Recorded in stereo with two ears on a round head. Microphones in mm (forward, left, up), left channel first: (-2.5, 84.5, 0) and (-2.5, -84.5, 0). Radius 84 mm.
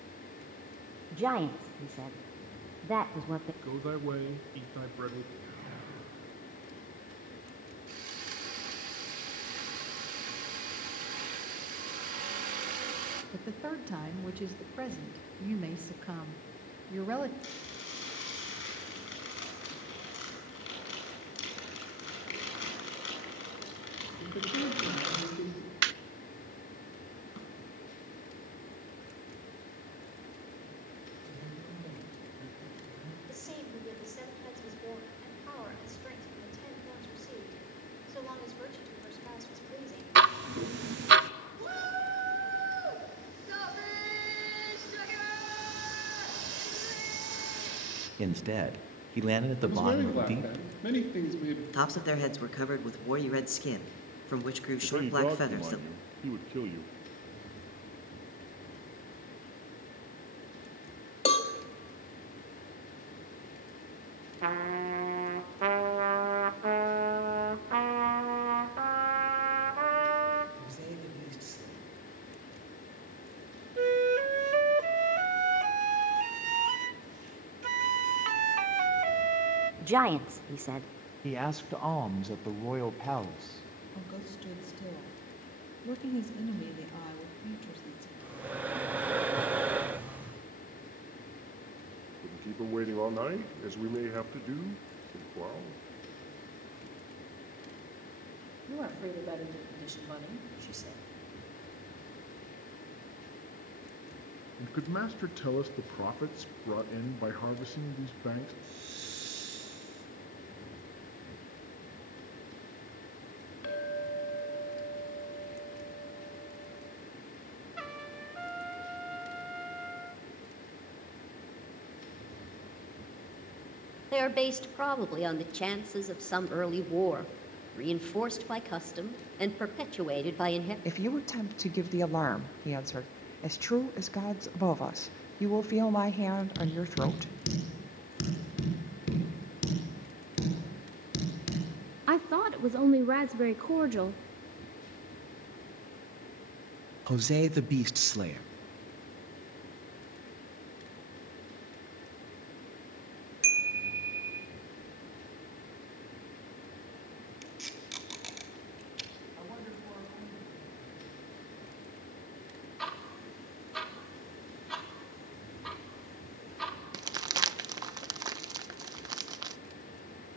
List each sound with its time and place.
1.1 s a woman speaking: 10° right (ahead or behind), 1.2 m
3.6 s a man speaking: 85° right, 1.3 m
5.4 s a whoosh: 45° right (ahead or behind), 8 m
7.9 s sawing: 45° right (ahead or behind), 2.5 m
13.3 s a woman speaking: 10° right (ahead or behind), 2 m
17.4 s dishes clattering: 70° left (ahead or behind), 9.5 m
24.2 s a woman speaking: 65° left (ahead or behind), 4.5 m
25.8 s laughter: 60° right (ahead or behind), 0.9 m
27.4 s a snare drum: 75° left (ahead or behind), 5 m
31.2 s a man speaking: 20° right (ahead or behind), 9.5 m
33.3 s a woman speaking: centre (ahead or behind), 6 m
40.1 s ticking: 60° right (ahead or behind), 0.8 m
41.6 s a shout: 70° right (ahead or behind), 7 m
48.2 s a man speaking: 35° right (ahead or behind), 1.1 m
49.6 s a man speaking: 45° left (ahead or behind), 3.5 m
51.7 s a man speaking: 75° left (ahead or behind), 1.7 m
54.8 s a man speaking: 30° right (ahead or behind), 0.8 m
61.2 s a cowbell: 35° left (ahead or behind), 2.5 m
64.4 s a trumpet: 40° right (ahead or behind), 1.6 m
70.5 s a man speaking: 55° right (ahead or behind), 7 m
73.8 s a flute: 40° right (ahead or behind), 0.5 m
79.8 s a woman speaking: 10° right (ahead or behind), 1.0 m
81.2 s a man speaking: centre (ahead or behind), 0.8 m
84.0 s a woman speaking: 30° left (ahead or behind), 2.5 m
88.2 s breathing: 10° right (ahead or behind), 0.7 m
92.2 s a man speaking: 15° right (ahead or behind), 1.4 m
98.7 s a woman speaking: 20° right (ahead or behind), 4 m
104.6 s a man speaking: 70° left (ahead or behind), 0.9 m
108.6 s a hiss: 70° right (ahead or behind), 6.5 m
113.6 s a clink: 80° left, 5.5 m
117.8 s a trumpet: centre (ahead or behind), 2.0 m
124.1 s a woman speaking: 5° left (ahead or behind), 1.9 m
130.8 s a woman speaking: 15° left (ahead or behind), 0.9 m
136.6 s tapping: 65° left (ahead or behind), 6.5 m
142.1 s a woman speaking: 50° right (ahead or behind), 0.5 m
147.1 s a man speaking: 55° right (ahead or behind), 0.7 m
153.4 s a chime: 15° right (ahead or behind), 0.9 m
157.4 s tape being pulled: centre (ahead or behind), 3.5 m
159.4 s a woman speaking: 20° right (ahead or behind), 9 m
162.8 s ticking: centre (ahead or behind), 4 m
166.9 s crumpling: 20° right (ahead or behind), 0.8 m